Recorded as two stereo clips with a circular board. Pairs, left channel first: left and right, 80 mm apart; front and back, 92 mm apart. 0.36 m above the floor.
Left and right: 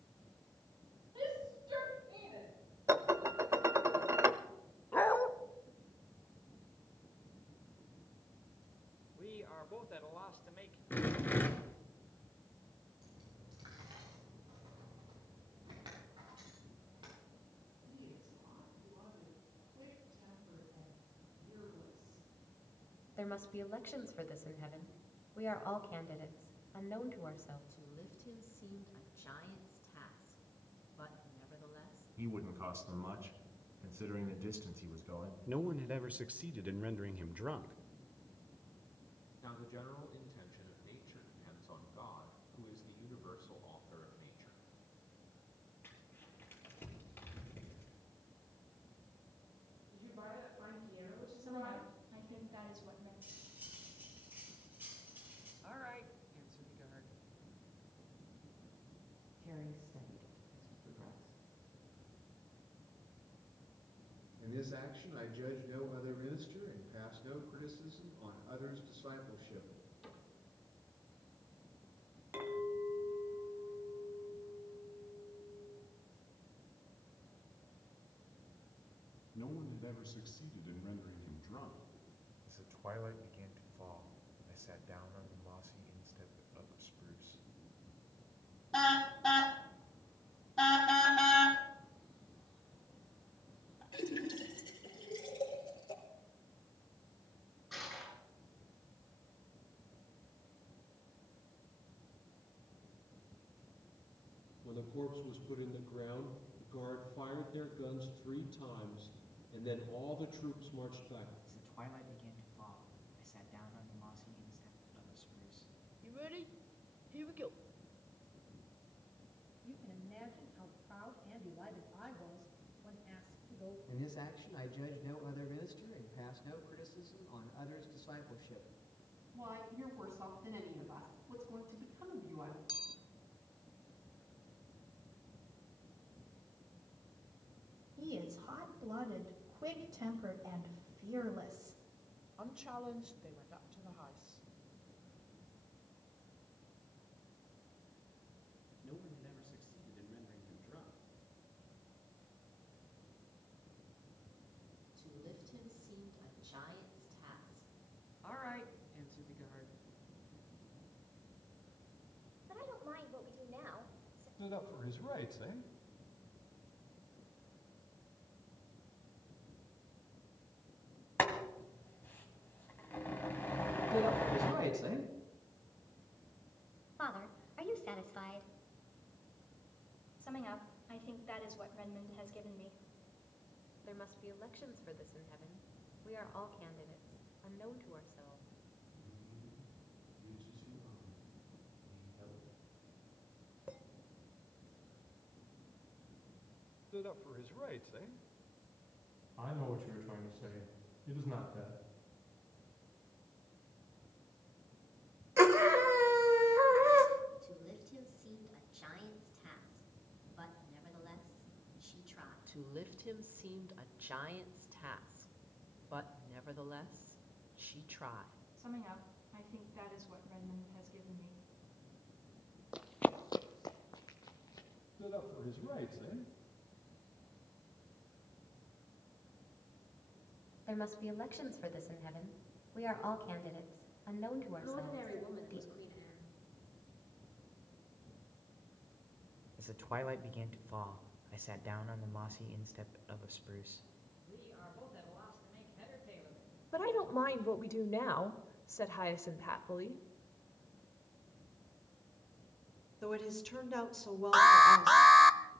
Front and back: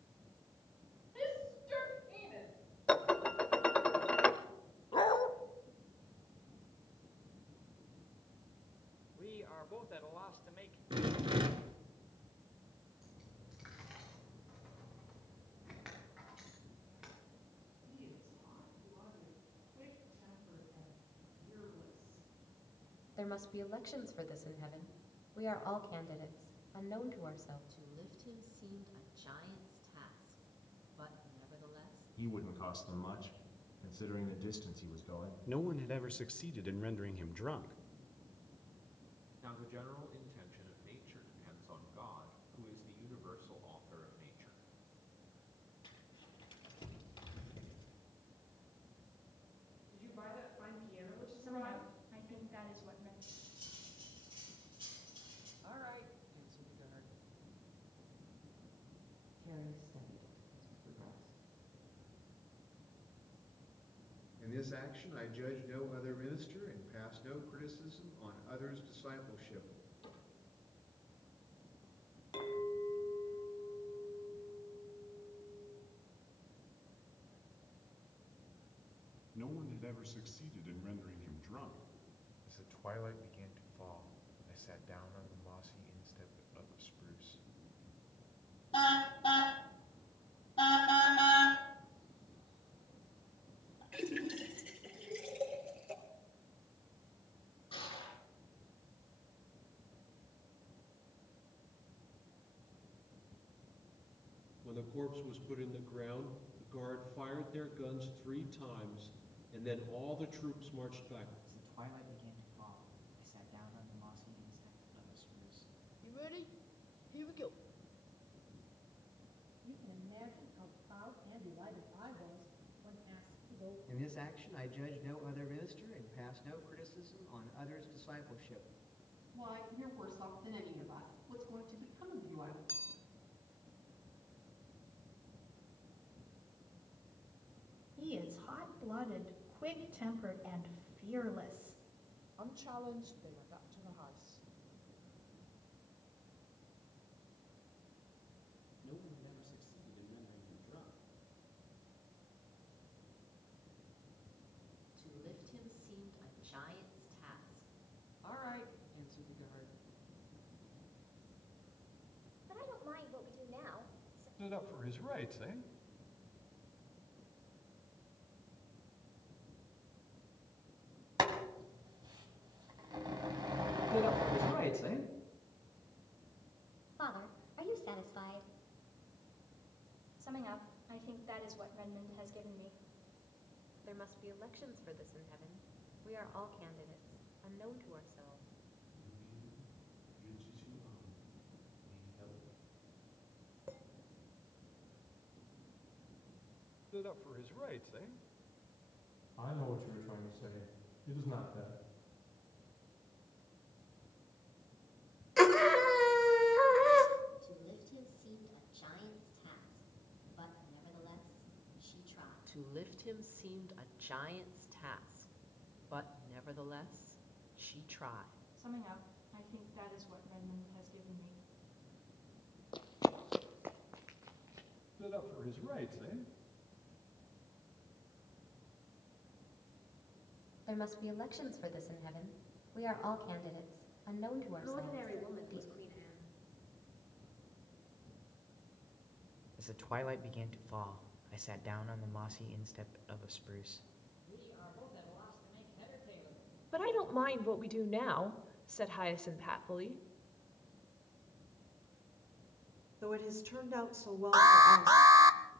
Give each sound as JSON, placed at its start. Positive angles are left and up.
{"t": 1.1, "sound": "a shout", "azimuth_deg": -80, "distance_m": 9.5}
{"t": 2.9, "sound": "dishes clattering", "azimuth_deg": -70, "distance_m": 0.7}
{"t": 4.9, "sound": "a dog barking", "azimuth_deg": 20, "distance_m": 0.8}
{"t": 9.2, "sound": "a man speaking", "azimuth_deg": 45, "distance_m": 1.1}
{"t": 10.9, "sound": "a rattle", "azimuth_deg": 155, "distance_m": 1.0}
{"t": 13.0, "sound": "a dropped coin", "azimuth_deg": -95, "distance_m": 7.0}
{"t": 17.9, "sound": "a woman speaking", "azimuth_deg": -115, "distance_m": 9.0}
{"t": 23.2, "sound": "a woman speaking", "azimuth_deg": 35, "distance_m": 2.0}
{"t": 27.7, "sound": "a woman speaking", "azimuth_deg": 145, "distance_m": 3.0}
{"t": 32.2, "sound": "a man speaking", "azimuth_deg": -35, "distance_m": 2.5}
{"t": 35.5, "sound": "a man speaking", "azimuth_deg": -55, "distance_m": 0.8}
{"t": 39.4, "sound": "a man speaking", "azimuth_deg": 120, "distance_m": 3.0}
{"t": 45.8, "sound": "crumpling", "azimuth_deg": 25, "distance_m": 5.5}
{"t": 49.9, "sound": "a woman speaking", "azimuth_deg": -80, "distance_m": 8.0}
{"t": 51.4, "sound": "a woman speaking", "azimuth_deg": -110, "distance_m": 6.5}
{"t": 53.2, "sound": "cutlery clinking", "azimuth_deg": -155, "distance_m": 5.5}
{"t": 55.6, "sound": "a woman speaking", "azimuth_deg": -165, "distance_m": 1.8}
{"t": 59.4, "sound": "a woman speaking", "azimuth_deg": -150, "distance_m": 2.5}
{"t": 64.4, "sound": "a man speaking", "azimuth_deg": -80, "distance_m": 4.5}
{"t": 70.0, "sound": "a cupboard door", "azimuth_deg": -5, "distance_m": 8.5}
{"t": 72.3, "sound": "a clink", "azimuth_deg": -30, "distance_m": 2.5}
{"t": 79.3, "sound": "a man speaking", "azimuth_deg": 95, "distance_m": 3.5}
{"t": 82.5, "sound": "a man speaking", "azimuth_deg": -65, "distance_m": 1.5}
{"t": 88.7, "sound": "a car horn", "azimuth_deg": 5, "distance_m": 8.0}
{"t": 93.9, "sound": "a splash", "azimuth_deg": 105, "distance_m": 5.0}
{"t": 97.7, "sound": "crushing", "azimuth_deg": 0, "distance_m": 10.0}
{"t": 104.6, "sound": "a man speaking", "azimuth_deg": 90, "distance_m": 4.5}
{"t": 111.4, "sound": "a man speaking", "azimuth_deg": 175, "distance_m": 3.5}
{"t": 116.0, "sound": "a child speaking", "azimuth_deg": -30, "distance_m": 0.7}
{"t": 119.6, "sound": "a woman speaking", "azimuth_deg": 180, "distance_m": 2.0}
{"t": 123.9, "sound": "a man speaking", "azimuth_deg": 75, "distance_m": 3.0}
{"t": 129.3, "sound": "a woman speaking", "azimuth_deg": -145, "distance_m": 9.0}
{"t": 132.7, "sound": "a bell", "azimuth_deg": 65, "distance_m": 0.8}
{"t": 138.0, "sound": "a woman speaking", "azimuth_deg": -110, "distance_m": 1.5}
{"t": 142.4, "sound": "a woman speaking", "azimuth_deg": -165, "distance_m": 1.4}
{"t": 148.8, "sound": "a man speaking", "azimuth_deg": 15, "distance_m": 4.5}
{"t": 155.0, "sound": "a woman speaking", "azimuth_deg": -105, "distance_m": 4.5}
{"t": 158.2, "sound": "a woman speaking", "azimuth_deg": 20, "distance_m": 2.5}
{"t": 162.5, "sound": "a woman speaking", "azimuth_deg": -135, "distance_m": 1.8}
{"t": 164.4, "sound": "a man speaking", "azimuth_deg": 80, "distance_m": 1.7}
{"t": 171.2, "sound": "boiling", "azimuth_deg": 150, "distance_m": 2.5}
{"t": 173.9, "sound": "a man speaking", "azimuth_deg": -60, "distance_m": 4.0}
{"t": 177.0, "sound": "a woman speaking", "azimuth_deg": 15, "distance_m": 1.8}
{"t": 180.2, "sound": "a woman speaking", "azimuth_deg": 155, "distance_m": 2.0}
{"t": 183.9, "sound": "a woman speaking", "azimuth_deg": 135, "distance_m": 1.4}
{"t": 189.0, "sound": "a man speaking", "azimuth_deg": -95, "distance_m": 9.0}
{"t": 193.7, "sound": "a clink", "azimuth_deg": -145, "distance_m": 0.9}
{"t": 196.9, "sound": "a man speaking", "azimuth_deg": 45, "distance_m": 0.9}
{"t": 199.4, "sound": "a man speaking", "azimuth_deg": -20, "distance_m": 3.0}
{"t": 205.4, "sound": "a scream", "azimuth_deg": -90, "distance_m": 1.4}
{"t": 207.4, "sound": "a woman speaking", "azimuth_deg": -10, "distance_m": 5.5}
{"t": 212.5, "sound": "a woman speaking", "azimuth_deg": -130, "distance_m": 0.9}
{"t": 218.6, "sound": "a woman speaking", "azimuth_deg": -140, "distance_m": 3.0}
{"t": 222.7, "sound": "running footsteps", "azimuth_deg": -15, "distance_m": 0.8}
{"t": 225.0, "sound": "a man speaking", "azimuth_deg": 90, "distance_m": 4.0}
{"t": 230.7, "sound": "a woman speaking", "azimuth_deg": 35, "distance_m": 2.5}
{"t": 234.6, "sound": "a woman speaking", "azimuth_deg": 55, "distance_m": 4.5}
{"t": 239.6, "sound": "a man speaking", "azimuth_deg": -115, "distance_m": 0.9}
{"t": 244.2, "sound": "a man speaking", "azimuth_deg": -20, "distance_m": 5.0}
{"t": 246.7, "sound": "a woman speaking", "azimuth_deg": 75, "distance_m": 0.9}
{"t": 253.0, "sound": "a woman speaking", "azimuth_deg": 170, "distance_m": 1.5}
{"t": 254.3, "sound": "an alarm", "azimuth_deg": 180, "distance_m": 0.7}